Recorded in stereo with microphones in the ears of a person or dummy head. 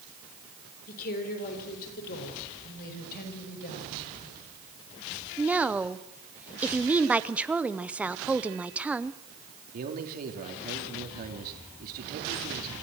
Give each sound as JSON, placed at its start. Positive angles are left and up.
{"t": 0.9, "sound": "a woman speaking", "side_deg": 50, "distance_m": 4.0}
{"t": 5.4, "sound": "a woman speaking", "side_deg": -5, "distance_m": 0.7}
{"t": 9.7, "sound": "a man speaking", "side_deg": -50, "distance_m": 2.5}